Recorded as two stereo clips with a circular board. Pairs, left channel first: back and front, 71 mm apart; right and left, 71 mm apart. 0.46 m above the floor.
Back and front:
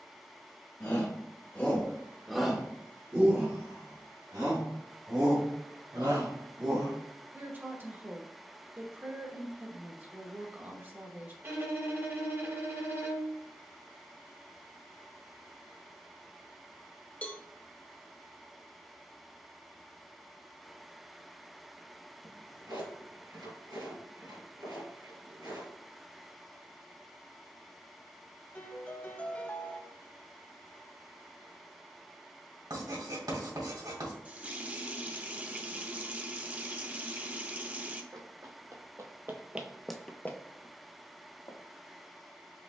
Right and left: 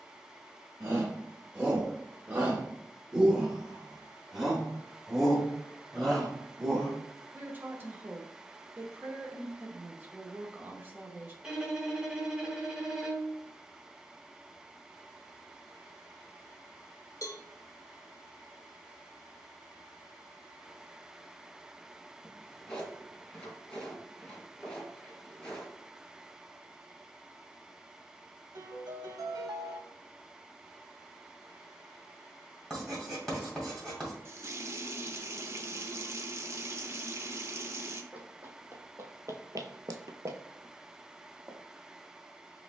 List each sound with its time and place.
0.8 s a shout: 150° left, 1.1 m; by 7.0 s 5° right, 2.5 m
7.3 s a woman speaking: 45° left, 0.8 m
11.4 s a violin: 15° left, 1.0 m
17.2 s a cowbell: 115° right, 0.6 m
22.2 s a drawer: 10° right, 2.5 m
28.6 s a piano: 115° left, 0.5 m
32.7 s writing: straight ahead, 2 m
34.2 s a running tap: 60° left, 0.5 m
38.1 s running footsteps: 30° left, 1.4 m; by 41.6 s 160° left, 1.3 m